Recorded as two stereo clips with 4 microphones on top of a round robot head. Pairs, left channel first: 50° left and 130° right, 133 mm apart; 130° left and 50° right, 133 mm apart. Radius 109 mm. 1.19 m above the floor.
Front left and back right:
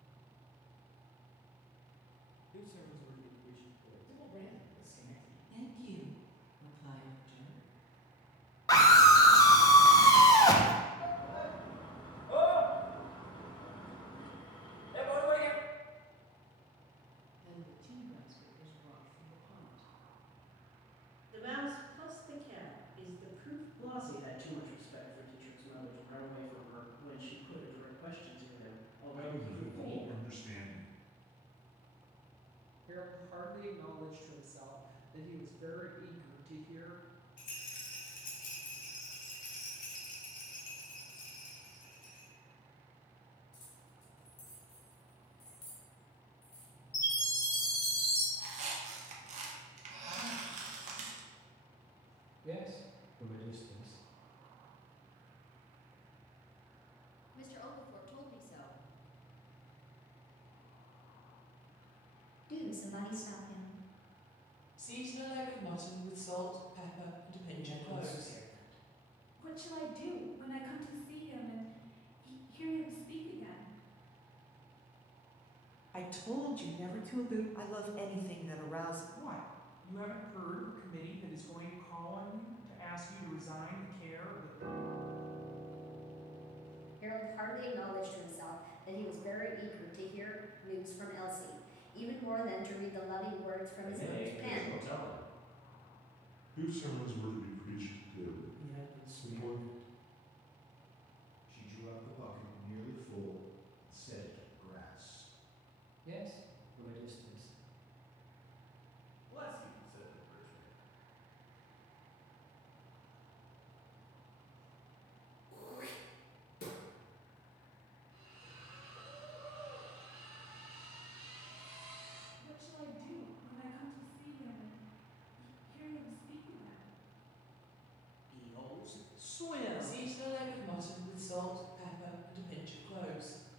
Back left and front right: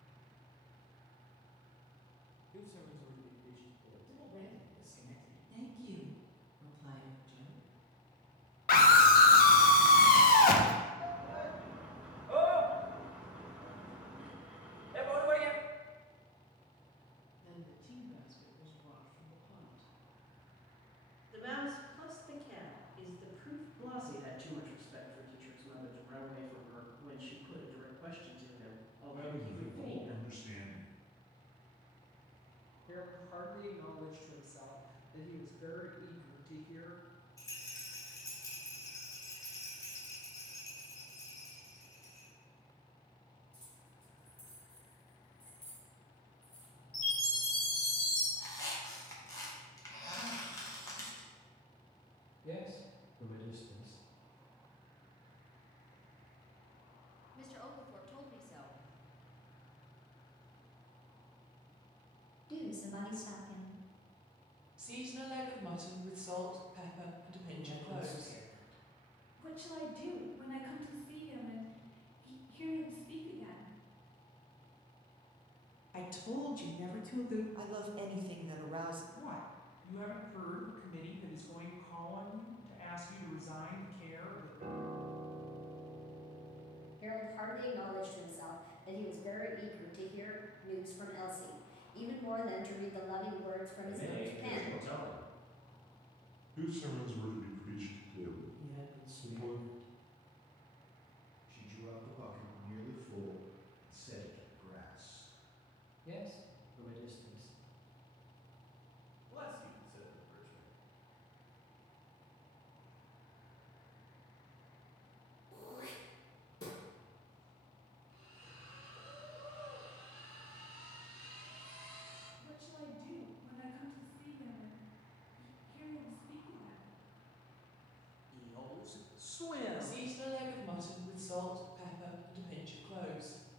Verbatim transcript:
Please serve until we reach the Dibble Brandon, Schenectady. Thank you. Reply return. Then the tea basket was brought from the pond. The mouse plus the cat is the proof. Flossie had too much respect for Dietrich's mother to run away from her when she put a direct question to him, although he would full understanding. Harold hardly acknowledged to himself that he was very eager to hear Yes, from a distance. Mister Oglethorpe told me so. Do somebody stop him. Season a leg of mutton with salt, pepper, and a pinch of cloves. What shall I do when I come to see him and hear him speak again? I told you never to allude. I love anything that arouses. What? You haven't heard of a committee that is going to call on you to ask you to resign the care of the... Harold hardly acknowledged to himself that he was very eager to hear news from Elsie, even more than to read the loving words from his mother's pen. Whose sermons were to be preached daily? He had been sworn. She drew out the bucket nearly full and set it to the grass. Yes, from a distance. Bless you, said the Frenchman. What shall I do when I come to see him and hear him speak again? Eels swim. Season a leg of mutton with salt, pepper, and a pinch of cloves.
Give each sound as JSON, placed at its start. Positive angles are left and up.
{"t": 2.5, "sound": "a man speaking", "azimuth_deg": 55, "distance_m": 0.5}
{"t": 4.1, "sound": "a man speaking", "azimuth_deg": 90, "distance_m": 1.3}
{"t": 5.5, "sound": "a woman speaking", "azimuth_deg": 20, "distance_m": 1.2}
{"t": 8.7, "sound": "a scream", "azimuth_deg": 120, "distance_m": 0.5}
{"t": 11.0, "sound": "a shout", "azimuth_deg": 25, "distance_m": 0.8}
{"t": 17.4, "sound": "a woman speaking", "azimuth_deg": 175, "distance_m": 0.9}
{"t": 21.3, "sound": "a woman speaking", "azimuth_deg": -145, "distance_m": 1.1}
{"t": 23.8, "sound": "a woman speaking", "azimuth_deg": 35, "distance_m": 1.7}
{"t": 29.1, "sound": "a man speaking", "azimuth_deg": 130, "distance_m": 1.1}
{"t": 32.9, "sound": "a woman speaking", "azimuth_deg": -170, "distance_m": 0.6}
{"t": 37.4, "sound": "a rattle", "azimuth_deg": 60, "distance_m": 0.8}
{"t": 43.5, "sound": "keys jangling", "azimuth_deg": 45, "distance_m": 1.0}
{"t": 46.9, "sound": "a chime", "azimuth_deg": 45, "distance_m": 1.0}
{"t": 48.4, "sound": "a squeak", "azimuth_deg": -165, "distance_m": 0.5}
{"t": 52.4, "sound": "a man speaking", "azimuth_deg": 160, "distance_m": 1.0}
{"t": 57.3, "sound": "a woman speaking", "azimuth_deg": 40, "distance_m": 0.5}
{"t": 62.5, "sound": "a woman speaking", "azimuth_deg": 70, "distance_m": 0.8}
{"t": 64.8, "sound": "a woman speaking", "azimuth_deg": 30, "distance_m": 1.1}
{"t": 67.5, "sound": "a man speaking", "azimuth_deg": 80, "distance_m": 1.3}
{"t": 69.4, "sound": "a woman speaking", "azimuth_deg": 50, "distance_m": 1.1}
{"t": 75.9, "sound": "a woman speaking", "azimuth_deg": 130, "distance_m": 0.8}
{"t": 77.5, "sound": "a woman speaking", "azimuth_deg": -20, "distance_m": 0.6}
{"t": 79.2, "sound": "a woman speaking", "azimuth_deg": 105, "distance_m": 0.7}
{"t": 84.6, "sound": "a piano", "azimuth_deg": -100, "distance_m": 0.6}
{"t": 87.0, "sound": "a woman speaking", "azimuth_deg": 75, "distance_m": 0.9}
{"t": 93.8, "sound": "a man speaking", "azimuth_deg": 90, "distance_m": 1.7}
{"t": 96.6, "sound": "a man speaking", "azimuth_deg": 30, "distance_m": 0.9}
{"t": 98.6, "sound": "a man speaking", "azimuth_deg": -110, "distance_m": 1.2}
{"t": 101.5, "sound": "a man speaking", "azimuth_deg": 25, "distance_m": 1.1}
{"t": 106.0, "sound": "a man speaking", "azimuth_deg": -150, "distance_m": 0.7}
{"t": 109.3, "sound": "a man speaking", "azimuth_deg": 70, "distance_m": 1.8}
{"t": 115.5, "sound": "throat clearing", "azimuth_deg": 65, "distance_m": 0.6}
{"t": 118.1, "sound": "a splash", "azimuth_deg": -175, "distance_m": 1.8}
{"t": 122.4, "sound": "a woman speaking", "azimuth_deg": 80, "distance_m": 1.4}
{"t": 128.3, "sound": "a woman speaking", "azimuth_deg": 65, "distance_m": 0.7}
{"t": 129.8, "sound": "a woman speaking", "azimuth_deg": 40, "distance_m": 1.4}